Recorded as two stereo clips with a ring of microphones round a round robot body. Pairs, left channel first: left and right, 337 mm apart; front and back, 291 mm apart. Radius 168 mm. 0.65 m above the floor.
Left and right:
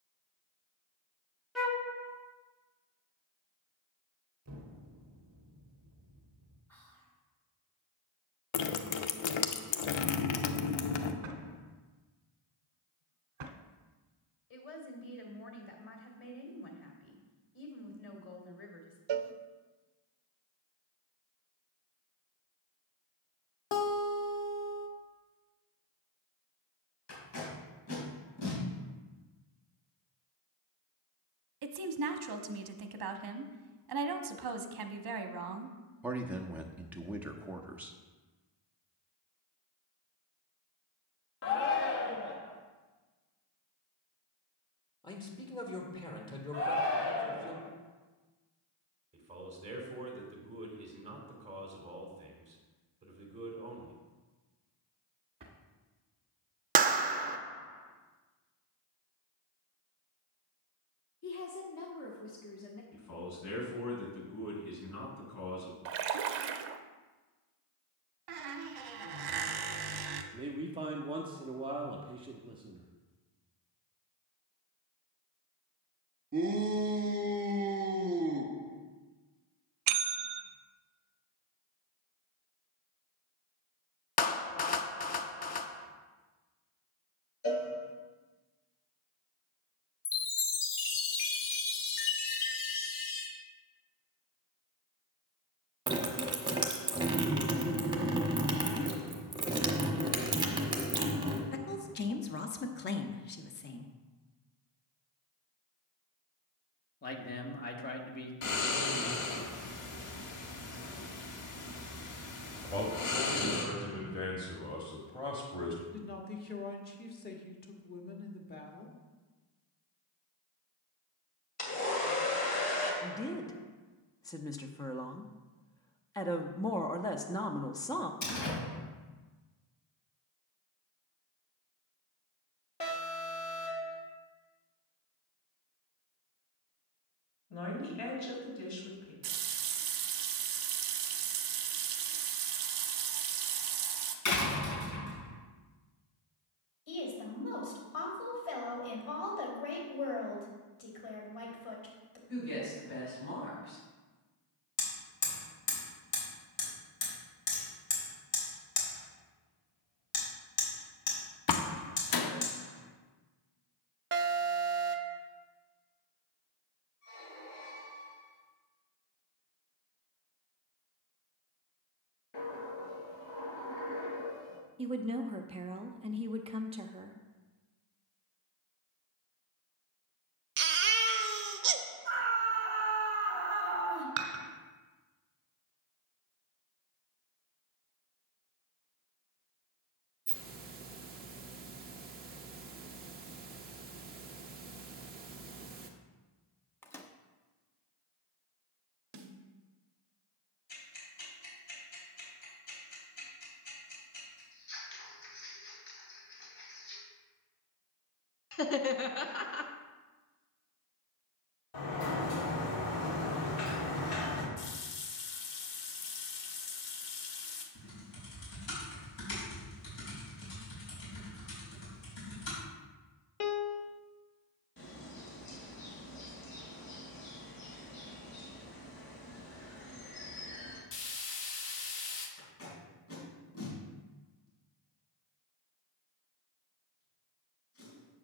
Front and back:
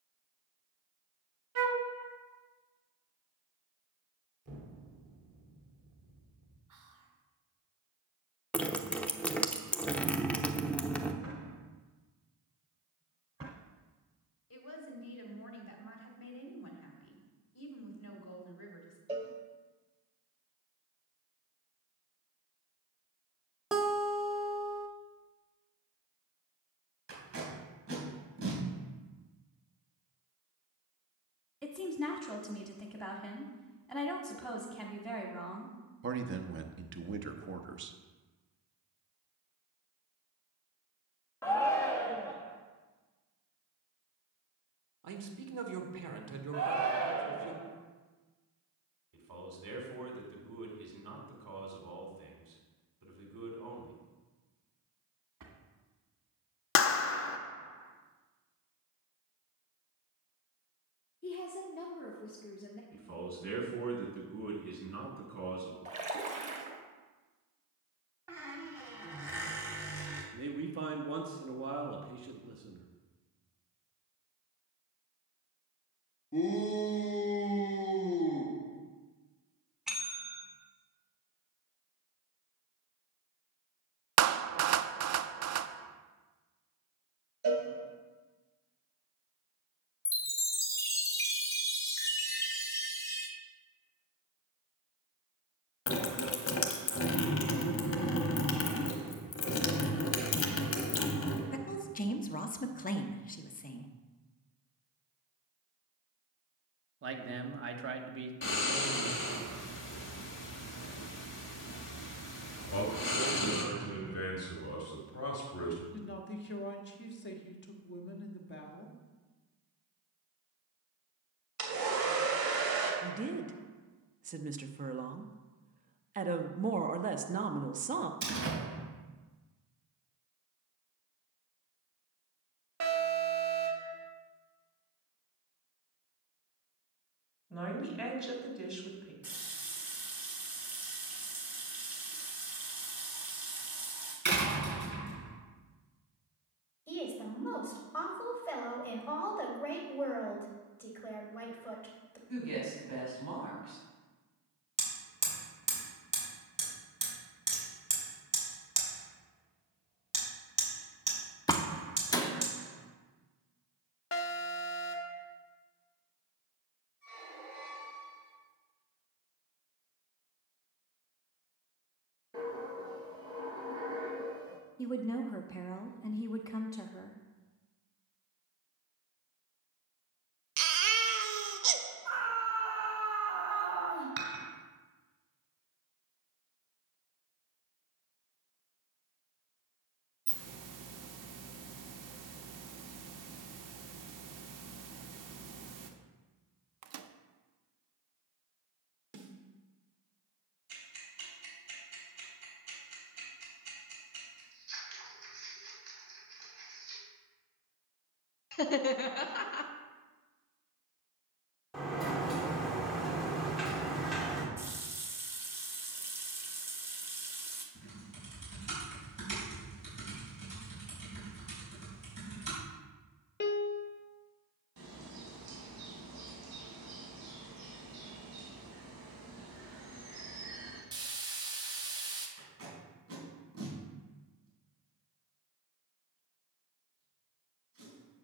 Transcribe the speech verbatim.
It was indeed a morning that might have made anyone happy, even with no Golden River to speak. It seems natural to me to think about him, and I don't suppose it can be very wrong. Marty then went into winter quarters. I'm speaking of your parent and your brother. It follows therefore that the good is not the cause of all things, but of the good only. He has a number of whiskers and it follows therefore that the good is not the cause of. May we find once in a while a patient listener. Ooh. Freckles James Ross McLean, she was saying. Like them, I tried to be. Of the advance of us, the prosperous. Did not the Huron chief say you took women in the battle? I did, said Mister Furlong, at a more or less nominal sum. Line the edge of the dish with paper. He is the most awful fellow in all the great world, declared Whitefoot. Who gets the best marks? He would know her peril, and he would come to her.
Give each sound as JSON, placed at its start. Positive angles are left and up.
{"t": 1.6, "sound": "a flute", "azimuth_deg": 180, "distance_m": 1.5}
{"t": 4.5, "sound": "an explosion", "azimuth_deg": -135, "distance_m": 1.3}
{"t": 6.7, "sound": "whispering", "azimuth_deg": 175, "distance_m": 2.0}
{"t": 8.5, "sound": "dripping", "azimuth_deg": 85, "distance_m": 0.8}
{"t": 11.2, "sound": "a drawer", "azimuth_deg": -105, "distance_m": 1.1}
{"t": 14.5, "sound": "a woman speaking", "azimuth_deg": 35, "distance_m": 2.0}
{"t": 19.1, "sound": "a cowbell", "azimuth_deg": -105, "distance_m": 0.7}
{"t": 23.7, "sound": "a guitar", "azimuth_deg": 90, "distance_m": 1.6}
{"t": 27.1, "sound": "tape being pulled", "azimuth_deg": 140, "distance_m": 3.5}
{"t": 31.6, "sound": "a woman speaking", "azimuth_deg": -90, "distance_m": 0.9}
{"t": 36.0, "sound": "a man speaking", "azimuth_deg": -170, "distance_m": 0.7}
{"t": 41.4, "sound": "a shout", "azimuth_deg": 75, "distance_m": 0.7}
{"t": 45.0, "sound": "a man speaking", "azimuth_deg": 165, "distance_m": 1.6}
{"t": 46.5, "sound": "a shout", "azimuth_deg": 145, "distance_m": 4.0}
{"t": 49.1, "sound": "a man speaking", "azimuth_deg": -160, "distance_m": 2.5}
{"t": 55.4, "sound": "a drawer", "azimuth_deg": -165, "distance_m": 1.8}
{"t": 56.8, "sound": "a clap", "azimuth_deg": -30, "distance_m": 0.5}
{"t": 61.2, "sound": "a woman speaking", "azimuth_deg": 55, "distance_m": 1.4}
{"t": 62.9, "sound": "a man speaking", "azimuth_deg": 120, "distance_m": 5.0}
{"t": 65.8, "sound": "a splash", "azimuth_deg": -110, "distance_m": 0.8}
{"t": 68.3, "sound": "a squeak", "azimuth_deg": -100, "distance_m": 0.9}
{"t": 70.3, "sound": "a man speaking", "azimuth_deg": -160, "distance_m": 0.8}
{"t": 76.3, "sound": "a shout", "azimuth_deg": -50, "distance_m": 1.1}
{"t": 79.9, "sound": "a bell", "azimuth_deg": -90, "distance_m": 0.6}
{"t": 84.2, "sound": "a clap", "azimuth_deg": 155, "distance_m": 0.5}
{"t": 87.4, "sound": "a cowbell", "azimuth_deg": 140, "distance_m": 4.5}
{"t": 90.0, "sound": "a chime", "azimuth_deg": 80, "distance_m": 2.0}
{"t": 95.9, "sound": "dripping", "azimuth_deg": -20, "distance_m": 1.0}
{"t": 101.5, "sound": "a woman speaking", "azimuth_deg": 45, "distance_m": 0.8}
{"t": 107.0, "sound": "a man speaking", "azimuth_deg": 145, "distance_m": 1.2}
{"t": 108.4, "sound": "snoring", "azimuth_deg": 50, "distance_m": 2.0}
{"t": 112.6, "sound": "a man speaking", "azimuth_deg": 15, "distance_m": 1.3}
{"t": 115.9, "sound": "a woman speaking", "azimuth_deg": 35, "distance_m": 1.3}
{"t": 121.6, "sound": "a hair dryer", "azimuth_deg": 155, "distance_m": 2.5}
{"t": 123.0, "sound": "a woman speaking", "azimuth_deg": 160, "distance_m": 0.6}
{"t": 128.2, "sound": "a door slam", "azimuth_deg": 135, "distance_m": 3.0}
{"t": 132.8, "sound": "an alarm", "azimuth_deg": 160, "distance_m": 2.0}
{"t": 137.5, "sound": "a woman speaking", "azimuth_deg": 95, "distance_m": 3.5}
{"t": 139.2, "sound": "a running tap", "azimuth_deg": -95, "distance_m": 0.9}
{"t": 144.2, "sound": "a door slam", "azimuth_deg": 125, "distance_m": 5.0}
{"t": 146.9, "sound": "a woman speaking", "azimuth_deg": 85, "distance_m": 3.0}
{"t": 152.3, "sound": "a woman speaking", "azimuth_deg": 150, "distance_m": 4.5}
{"t": 154.8, "sound": "hammering", "azimuth_deg": 115, "distance_m": 3.5}
{"t": 161.5, "sound": "a door slam", "azimuth_deg": 75, "distance_m": 1.1}
{"t": 164.1, "sound": "an alarm", "azimuth_deg": -40, "distance_m": 0.6}
{"t": 167.0, "sound": "a squeak", "azimuth_deg": 95, "distance_m": 4.5}
{"t": 172.3, "sound": "a dropped coin", "azimuth_deg": 105, "distance_m": 3.5}
{"t": 174.8, "sound": "a woman speaking", "azimuth_deg": -60, "distance_m": 0.5}
{"t": 180.6, "sound": "a baby crying", "azimuth_deg": -150, "distance_m": 0.7}
{"t": 182.1, "sound": "a scream", "azimuth_deg": -135, "distance_m": 2.0}
{"t": 184.2, "sound": "dishes clattering", "azimuth_deg": -130, "distance_m": 2.0}
{"t": 190.3, "sound": "a hiss", "azimuth_deg": -155, "distance_m": 1.0}
{"t": 196.8, "sound": "a microwave", "azimuth_deg": 170, "distance_m": 0.6}
{"t": 199.1, "sound": "a snare drum", "azimuth_deg": -125, "distance_m": 1.1}
{"t": 200.7, "sound": "ticking", "azimuth_deg": 150, "distance_m": 3.5}
{"t": 204.5, "sound": "scissors", "azimuth_deg": 150, "distance_m": 3.5}
{"t": 208.5, "sound": "laughter", "azimuth_deg": 50, "distance_m": 0.8}
{"t": 211.7, "sound": "a sliding door", "azimuth_deg": 90, "distance_m": 2.0}
{"t": 214.6, "sound": "a running tap", "azimuth_deg": 100, "distance_m": 1.6}
{"t": 217.8, "sound": "typing on a keyboard", "azimuth_deg": 115, "distance_m": 5.0}
{"t": 223.4, "sound": "a piano", "azimuth_deg": 60, "distance_m": 0.7}
{"t": 224.8, "sound": "a bird", "azimuth_deg": 145, "distance_m": 3.0}
{"t": 230.9, "sound": "frying", "azimuth_deg": 115, "distance_m": 1.4}
{"t": 232.4, "sound": "tape being pulled", "azimuth_deg": 140, "distance_m": 4.0}